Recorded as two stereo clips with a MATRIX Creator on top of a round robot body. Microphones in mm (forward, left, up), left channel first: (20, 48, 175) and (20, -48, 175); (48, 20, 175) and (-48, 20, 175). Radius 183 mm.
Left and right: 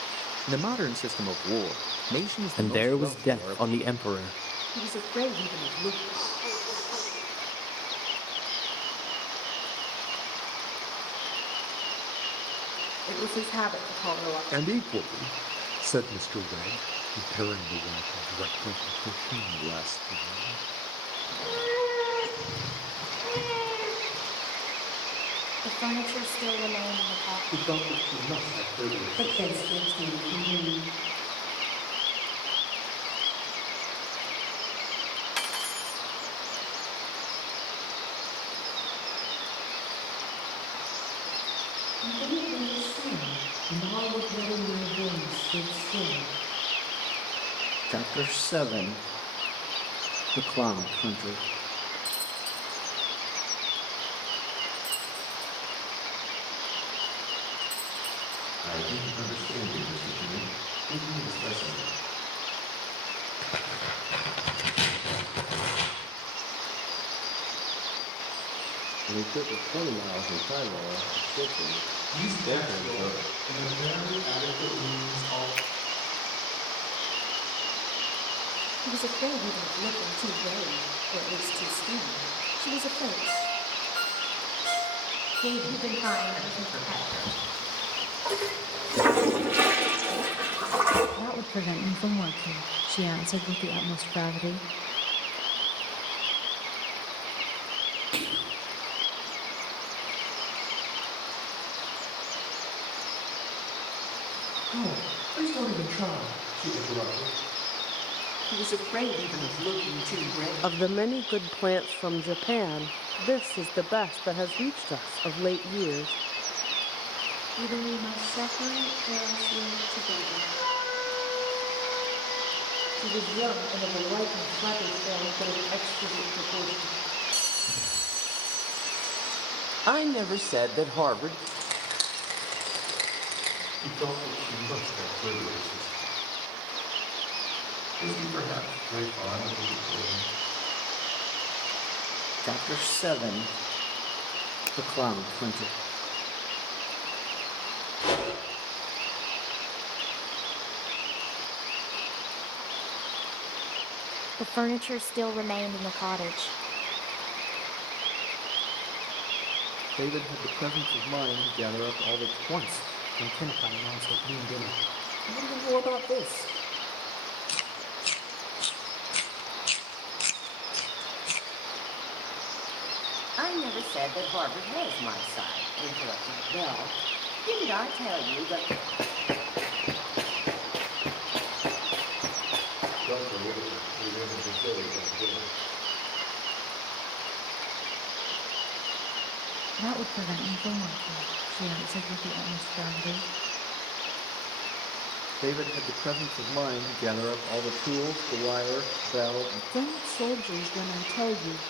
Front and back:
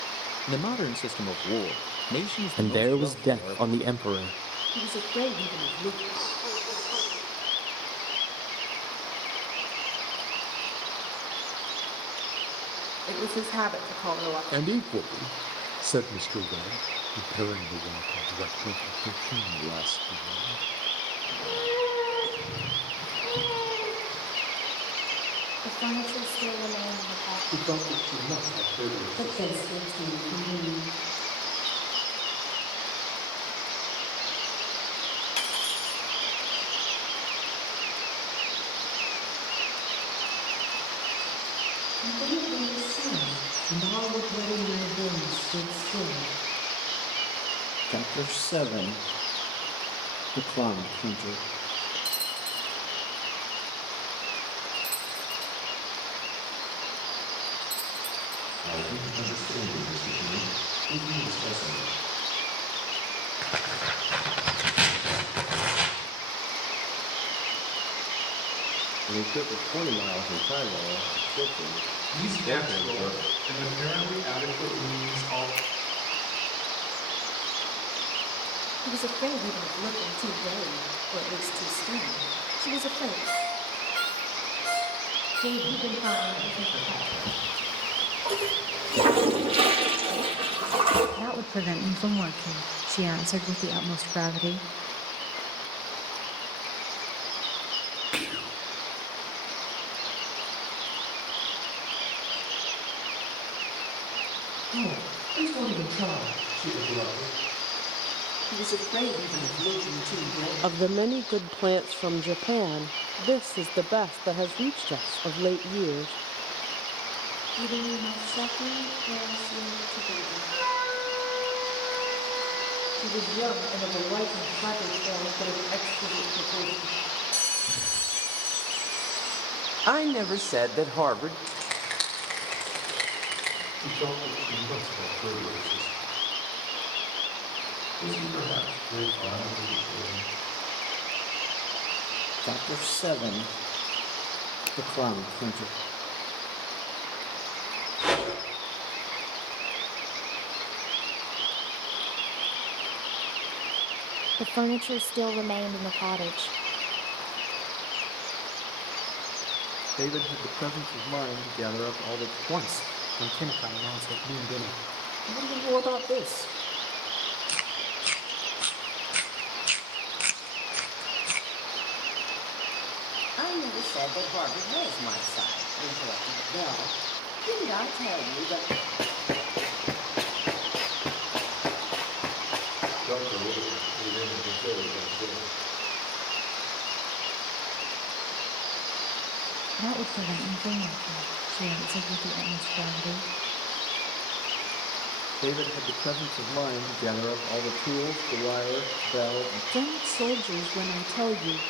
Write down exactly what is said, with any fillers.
In the modern system of war, nation is the And there was death on the emperor. He was afraid even of looking. It was his habit to call her up. And equally, said Mister Webb, repairing the walk of rectification last night. The furniture still remained in the pot. The doctor should not have heard it. But they still continue. And then it was sun, and all the blood in my veins stood still. Chapter seven. The Cloud Hunter. I didn't understand you, Mister Hume. Give me a specimen. When he took it twenty miles from Tyrol, fifty. These definitely work, and apparently adequate means all. He was afraid he was looking too vague, or at least too stern. She was afraid. Dave had been fine until the That would prevent me from working, she answered with the utmost gravity. Oh, please don't even try, she interrupted. He was afraid even of looking too red. Of the many good plants from Japan, this is the best that has reached us of late years. Either we must separate or else live together. She was young and of a white and flattered form, but of exquisite proportions. I never said that Harvard. He felt that she must have further assistance. Is he perhaps very fond of his children? Chapter seven. The Cloud Hunter. The furniture still remained in the cottage. David had the presence of mind to gather up all at once when Kennicott announced at noon dinner. I wonder more about this. I never said that Harvard was my side, interrupted Bell. Didn't I tell you that... Doctor Whitaker, we didn't consider that dinner. That would prevent me from working, she answered with the utmost gravity. David had the presence of mind to gather up all the tools, the wire, bell, and... Don't soldiers when I tell you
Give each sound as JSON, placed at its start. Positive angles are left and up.
{"t": 0.5, "sound": "a man speaking", "azimuth_deg": -35, "distance_m": 0.7}
{"t": 2.6, "sound": "a man speaking", "azimuth_deg": 155, "distance_m": 0.8}
{"t": 4.8, "sound": "a woman speaking", "azimuth_deg": 30, "distance_m": 2.5}
{"t": 6.1, "sound": "laughter", "azimuth_deg": 45, "distance_m": 7.0}
{"t": 13.1, "sound": "a woman speaking", "azimuth_deg": 135, "distance_m": 2.5}
{"t": 14.5, "sound": "a man speaking", "azimuth_deg": -150, "distance_m": 0.8}
{"t": 21.3, "sound": "a cat meowing", "azimuth_deg": 15, "distance_m": 4.5}
{"t": 25.6, "sound": "a woman speaking", "azimuth_deg": -20, "distance_m": 2.5}
{"t": 27.5, "sound": "a man speaking", "azimuth_deg": -165, "distance_m": 4.5}
{"t": 29.2, "sound": "a woman speaking", "azimuth_deg": -10, "distance_m": 7.5}
{"t": 35.4, "sound": "cutlery clinking", "azimuth_deg": 0, "distance_m": 0.9}
{"t": 42.0, "sound": "a woman speaking", "azimuth_deg": 60, "distance_m": 6.0}
{"t": 47.9, "sound": "a man speaking", "azimuth_deg": 15, "distance_m": 1.2}
{"t": 52.0, "sound": "a bell", "azimuth_deg": -160, "distance_m": 2.5}
{"t": 58.6, "sound": "a man speaking", "azimuth_deg": -175, "distance_m": 7.0}
{"t": 63.4, "sound": "tearing paper", "azimuth_deg": 105, "distance_m": 1.9}
{"t": 69.1, "sound": "a man speaking", "azimuth_deg": -75, "distance_m": 1.8}
{"t": 72.1, "sound": "a man speaking", "azimuth_deg": 85, "distance_m": 8.5}
{"t": 75.5, "sound": "a finger snap", "azimuth_deg": 10, "distance_m": 3.0}
{"t": 78.8, "sound": "a woman speaking", "azimuth_deg": -120, "distance_m": 3.0}
{"t": 83.2, "sound": "a ringtone", "azimuth_deg": 50, "distance_m": 5.0}
{"t": 85.4, "sound": "a woman speaking", "azimuth_deg": 175, "distance_m": 8.5}
{"t": 87.1, "sound": "a toilet flushing", "azimuth_deg": -160, "distance_m": 1.8}
{"t": 91.2, "sound": "a woman speaking", "azimuth_deg": 125, "distance_m": 1.4}
{"t": 98.1, "sound": "whispering", "azimuth_deg": -95, "distance_m": 0.6}
{"t": 104.7, "sound": "a man speaking", "azimuth_deg": -165, "distance_m": 6.5}
{"t": 108.5, "sound": "a woman speaking", "azimuth_deg": 10, "distance_m": 3.5}
{"t": 110.6, "sound": "a woman speaking", "azimuth_deg": 155, "distance_m": 0.6}
{"t": 117.6, "sound": "a woman speaking", "azimuth_deg": -20, "distance_m": 3.0}
{"t": 120.5, "sound": "a flute", "azimuth_deg": 115, "distance_m": 8.0}
{"t": 123.0, "sound": "a woman speaking", "azimuth_deg": -55, "distance_m": 3.5}
{"t": 127.3, "sound": "a bell", "azimuth_deg": -70, "distance_m": 3.0}
{"t": 129.9, "sound": "a woman speaking", "azimuth_deg": -125, "distance_m": 1.3}
{"t": 131.5, "sound": "a finger snap", "azimuth_deg": -80, "distance_m": 6.0}
{"t": 133.8, "sound": "a man speaking", "azimuth_deg": -160, "distance_m": 6.5}
{"t": 138.0, "sound": "a man speaking", "azimuth_deg": -20, "distance_m": 9.5}
{"t": 142.4, "sound": "a man speaking", "azimuth_deg": 20, "distance_m": 1.8}
{"t": 144.7, "sound": "a finger snap", "azimuth_deg": 30, "distance_m": 0.9}
{"t": 148.0, "sound": "a whoosh", "azimuth_deg": 95, "distance_m": 5.0}
{"t": 154.4, "sound": "a woman speaking", "azimuth_deg": -175, "distance_m": 0.5}
{"t": 160.0, "sound": "a man speaking", "azimuth_deg": -55, "distance_m": 1.5}
{"t": 162.5, "sound": "a man speaking", "azimuth_deg": 130, "distance_m": 1.5}
{"t": 167.5, "sound": "chewing", "azimuth_deg": 105, "distance_m": 1.1}
{"t": 173.4, "sound": "a woman speaking", "azimuth_deg": -20, "distance_m": 3.0}
{"t": 178.7, "sound": "running footsteps", "azimuth_deg": 140, "distance_m": 1.4}
{"t": 183.0, "sound": "a man speaking", "azimuth_deg": -120, "distance_m": 4.5}
{"t": 189.8, "sound": "a woman speaking", "azimuth_deg": -150, "distance_m": 1.6}
{"t": 195.4, "sound": "a man speaking", "azimuth_deg": -35, "distance_m": 1.6}
{"t": 199.7, "sound": "a woman speaking", "azimuth_deg": 135, "distance_m": 1.4}